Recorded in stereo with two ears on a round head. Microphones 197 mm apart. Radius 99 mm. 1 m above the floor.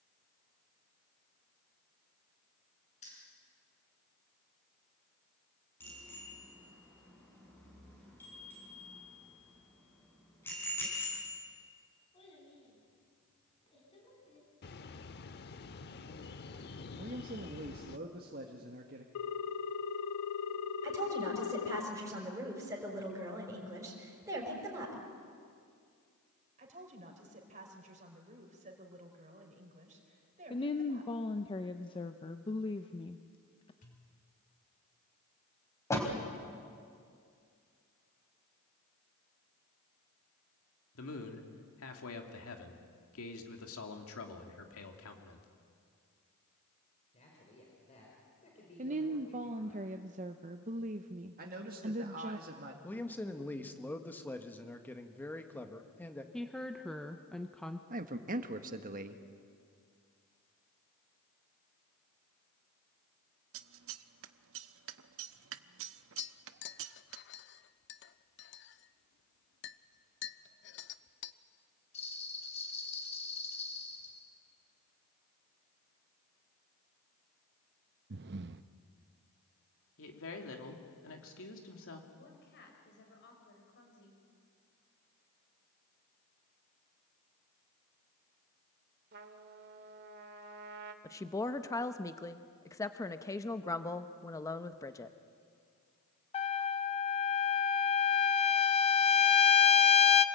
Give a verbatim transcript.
Williamson and Lease load the sledges and are getting... I told you not to sit passengers on the roof, said the little girl in English. There, pick them up. I told you not to sit passengers on the roof, said the little girl in English. There, An involuntary observer, believe me. The moon, halfway up the heaven, gazed with a solemn trouble in her pale countenance. Naturally, after that, there could be An no involuntary observer, believe me. I noticed that the just... eyes of my... Williamson and Lease load the sledges and are getting very clever, and... Uh, he heard her, uncon... I am from Antwerp, said the lady. He ate very little and excused himself. What cat is ever awkward or clumsy? But she bore her trials meekly, except for an occasional grumble when alone with Bridget.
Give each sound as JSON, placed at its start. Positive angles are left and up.
{"t": 3.0, "sound": "keys jangling", "side_deg": 35, "distance_m": 7.5}
{"t": 5.8, "sound": "a bicycle bell", "side_deg": 10, "distance_m": 7.5}
{"t": 12.1, "sound": "a child speaking", "side_deg": 25, "distance_m": 6.0}
{"t": 14.6, "sound": "a bird", "side_deg": 50, "distance_m": 0.9}
{"t": 17.0, "sound": "a man speaking", "side_deg": -45, "distance_m": 1.6}
{"t": 19.1, "sound": "a ringtone", "side_deg": 75, "distance_m": 0.7}
{"t": 20.8, "sound": "a woman speaking", "side_deg": -15, "distance_m": 4.5}
{"t": 26.6, "sound": "a woman speaking", "side_deg": -35, "distance_m": 4.0}
{"t": 30.5, "sound": "a woman speaking", "side_deg": 25, "distance_m": 0.7}
{"t": 33.8, "sound": "a pop", "side_deg": 40, "distance_m": 4.5}
{"t": 35.9, "sound": "a door slam", "side_deg": 15, "distance_m": 4.0}
{"t": 41.0, "sound": "a man speaking", "side_deg": 70, "distance_m": 2.5}
{"t": 47.1, "sound": "a man speaking", "side_deg": 30, "distance_m": 4.5}
{"t": 48.8, "sound": "a woman speaking", "side_deg": -35, "distance_m": 0.8}
{"t": 51.4, "sound": "a man speaking", "side_deg": -45, "distance_m": 2.0}
{"t": 52.8, "sound": "a man speaking", "side_deg": 10, "distance_m": 1.5}
{"t": 56.3, "sound": "a woman speaking", "side_deg": 5, "distance_m": 0.9}
{"t": 57.9, "sound": "a man speaking", "side_deg": -40, "distance_m": 1.4}
{"t": 63.5, "sound": "scissors", "side_deg": -65, "distance_m": 0.8}
{"t": 66.2, "sound": "tapping", "side_deg": 55, "distance_m": 0.7}
{"t": 71.9, "sound": "a bell", "side_deg": 30, "distance_m": 5.5}
{"t": 78.1, "sound": "breathing", "side_deg": -50, "distance_m": 0.7}
{"t": 80.0, "sound": "a woman speaking", "side_deg": 65, "distance_m": 3.0}
{"t": 82.1, "sound": "a woman speaking", "side_deg": 55, "distance_m": 5.5}
{"t": 89.1, "sound": "a trumpet", "side_deg": -50, "distance_m": 1.5}
{"t": 91.0, "sound": "a woman speaking", "side_deg": 15, "distance_m": 0.8}
{"t": 96.3, "sound": "a trumpet", "side_deg": 30, "distance_m": 0.9}